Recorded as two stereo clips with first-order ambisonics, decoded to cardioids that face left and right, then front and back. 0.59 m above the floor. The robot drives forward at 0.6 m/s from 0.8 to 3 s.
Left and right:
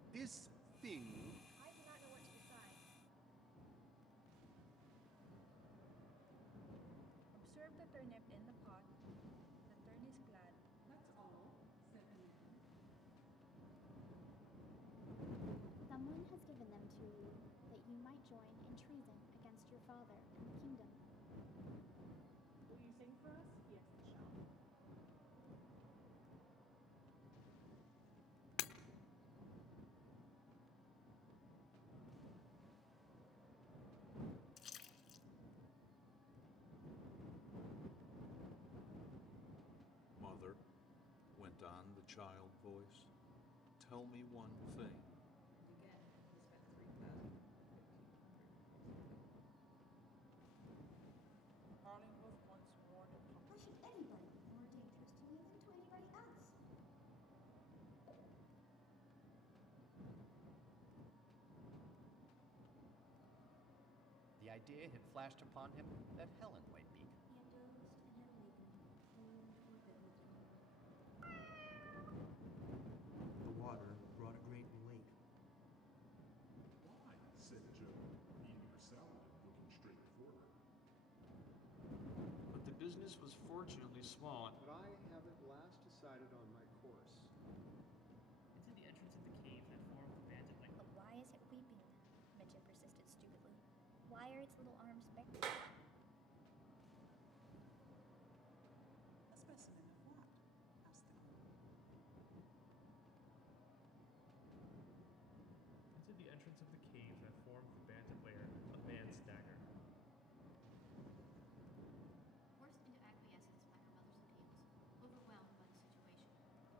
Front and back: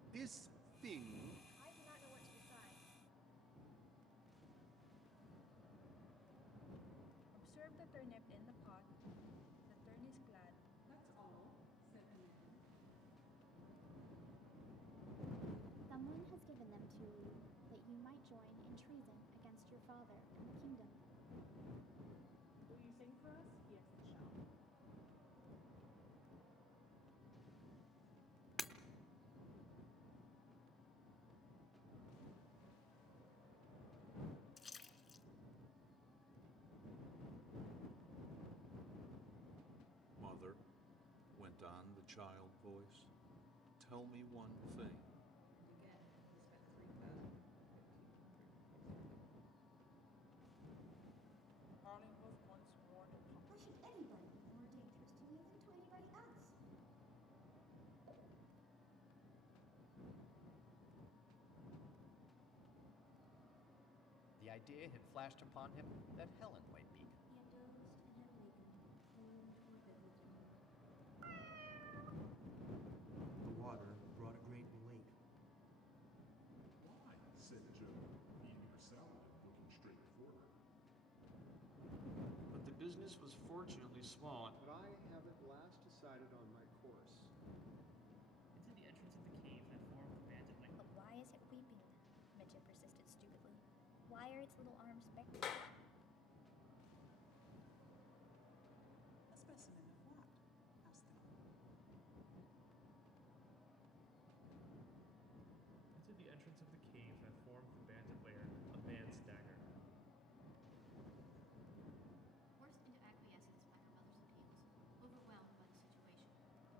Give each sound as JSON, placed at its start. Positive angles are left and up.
{"t": 0.1, "sound": "a man speaking", "azimuth_deg": -140, "distance_m": 0.6}
{"t": 1.6, "sound": "a woman speaking", "azimuth_deg": -100, "distance_m": 2.5}
{"t": 7.3, "sound": "a woman speaking", "azimuth_deg": -50, "distance_m": 1.2}
{"t": 10.9, "sound": "a woman speaking", "azimuth_deg": -125, "distance_m": 7.5}
{"t": 15.9, "sound": "a woman speaking", "azimuth_deg": 155, "distance_m": 0.8}
{"t": 22.7, "sound": "a woman speaking", "azimuth_deg": -95, "distance_m": 1.7}
{"t": 28.6, "sound": "breaking glass", "azimuth_deg": 110, "distance_m": 0.9}
{"t": 34.6, "sound": "a splash", "azimuth_deg": 70, "distance_m": 1.0}
{"t": 40.2, "sound": "a man speaking", "azimuth_deg": 145, "distance_m": 0.8}
{"t": 45.5, "sound": "a woman speaking", "azimuth_deg": 155, "distance_m": 8.0}
{"t": 51.8, "sound": "a woman speaking", "azimuth_deg": -60, "distance_m": 1.7}
{"t": 53.5, "sound": "a woman speaking", "azimuth_deg": 125, "distance_m": 6.5}
{"t": 58.1, "sound": "a pop", "azimuth_deg": 130, "distance_m": 3.0}
{"t": 64.4, "sound": "a man speaking", "azimuth_deg": -40, "distance_m": 0.9}
{"t": 67.3, "sound": "a woman speaking", "azimuth_deg": -120, "distance_m": 8.0}
{"t": 71.2, "sound": "a cat meowing", "azimuth_deg": -160, "distance_m": 1.6}
{"t": 73.5, "sound": "a man speaking", "azimuth_deg": 125, "distance_m": 2.0}
{"t": 76.8, "sound": "a man speaking", "azimuth_deg": -145, "distance_m": 7.0}
{"t": 82.5, "sound": "a man speaking", "azimuth_deg": 125, "distance_m": 1.8}
{"t": 84.6, "sound": "a man speaking", "azimuth_deg": -160, "distance_m": 1.6}
{"t": 88.5, "sound": "a man speaking", "azimuth_deg": 125, "distance_m": 4.0}
{"t": 90.8, "sound": "a woman speaking", "azimuth_deg": -40, "distance_m": 1.0}
{"t": 95.3, "sound": "a clap", "azimuth_deg": -70, "distance_m": 1.4}
{"t": 99.3, "sound": "a woman speaking", "azimuth_deg": -100, "distance_m": 3.5}
{"t": 106.0, "sound": "a man speaking", "azimuth_deg": 120, "distance_m": 2.0}
{"t": 112.6, "sound": "a woman speaking", "azimuth_deg": -165, "distance_m": 5.0}